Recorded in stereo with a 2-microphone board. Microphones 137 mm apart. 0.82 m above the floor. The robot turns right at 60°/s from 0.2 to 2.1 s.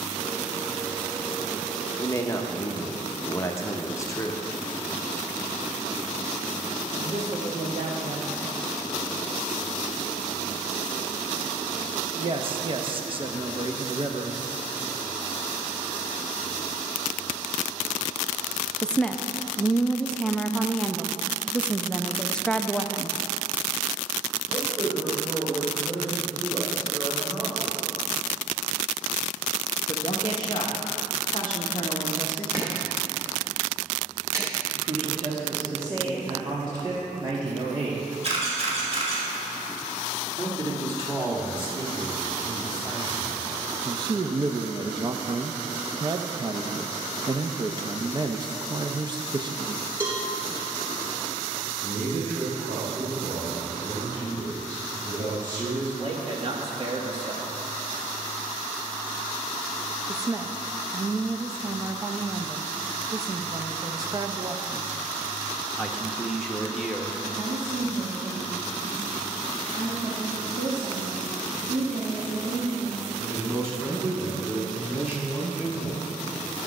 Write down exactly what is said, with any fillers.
You may not believe me, but what I tell you is true. Yes, yes, said nobody in the river. The smith, leaning with his hammer upon the anvil, listened to them as they described the weapon. But don't get shot. Caution, Colonel Winchester. We should test this to say on August fifth, nineteen oh eight. What did it was tall and slippery in the sun? And she admitted that it not home, had probably, and after a time managed to quiet her sufficiently. Neither trip across the water for two weeks without serious light had not spared herself. The smith, leaning with his hammer upon the anvil, listened to them as they described the weapon. I can please your ear. The most friendly member of the National Army.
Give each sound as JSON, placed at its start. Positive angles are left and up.
{"t": 2.0, "sound": "a man speaking", "side_deg": 20, "distance_m": 0.9}
{"t": 7.0, "sound": "a man speaking", "side_deg": -60, "distance_m": 1.9}
{"t": 12.2, "sound": "a man speaking", "side_deg": -40, "distance_m": 0.8}
{"t": 18.8, "sound": "a woman speaking", "side_deg": 5, "distance_m": 0.5}
{"t": 24.5, "sound": "a man speaking", "side_deg": -25, "distance_m": 3.0}
{"t": 29.9, "sound": "a woman speaking", "side_deg": 30, "distance_m": 1.0}
{"t": 32.5, "sound": "chopping", "side_deg": -20, "distance_m": 3.0}
{"t": 34.8, "sound": "a man speaking", "side_deg": -30, "distance_m": 1.7}
{"t": 38.2, "sound": "a camera shutter", "side_deg": -50, "distance_m": 3.0}
{"t": 40.4, "sound": "a man speaking", "side_deg": -35, "distance_m": 2.5}
{"t": 43.9, "sound": "a man speaking", "side_deg": -35, "distance_m": 0.6}
{"t": 50.0, "sound": "a cowbell", "side_deg": -35, "distance_m": 3.0}
{"t": 51.8, "sound": "a man speaking", "side_deg": -70, "distance_m": 4.0}
{"t": 56.0, "sound": "a man speaking", "side_deg": -45, "distance_m": 1.7}
{"t": 60.1, "sound": "a woman speaking", "side_deg": -25, "distance_m": 0.6}
{"t": 65.8, "sound": "a man speaking", "side_deg": 0, "distance_m": 1.0}
{"t": 67.2, "sound": "a woman speaking", "side_deg": -60, "distance_m": 1.5}
{"t": 73.2, "sound": "a man speaking", "side_deg": -15, "distance_m": 2.5}